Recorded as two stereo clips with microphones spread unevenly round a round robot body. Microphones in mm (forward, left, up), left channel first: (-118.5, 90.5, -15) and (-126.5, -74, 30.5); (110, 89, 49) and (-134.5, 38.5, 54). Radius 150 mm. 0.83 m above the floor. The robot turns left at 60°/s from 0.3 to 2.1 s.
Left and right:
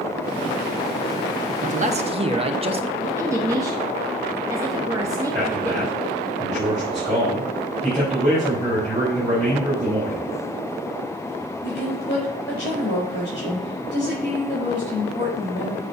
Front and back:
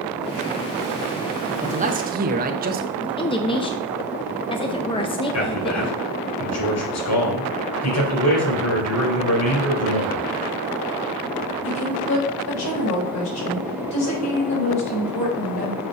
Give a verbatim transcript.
Last year, I just... Indignation. As if it were a snake. After that, when George was gone, he kept away from her during the remainder of the morning. You can put a general question, designating the most important member.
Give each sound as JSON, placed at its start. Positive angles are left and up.
{"t": 1.6, "sound": "a man speaking", "azimuth_deg": -115, "distance_m": 1.0}
{"t": 3.0, "sound": "a woman speaking", "azimuth_deg": -10, "distance_m": 0.7}
{"t": 5.3, "sound": "a man speaking", "azimuth_deg": -15, "distance_m": 3.5}
{"t": 11.6, "sound": "a woman speaking", "azimuth_deg": 20, "distance_m": 4.0}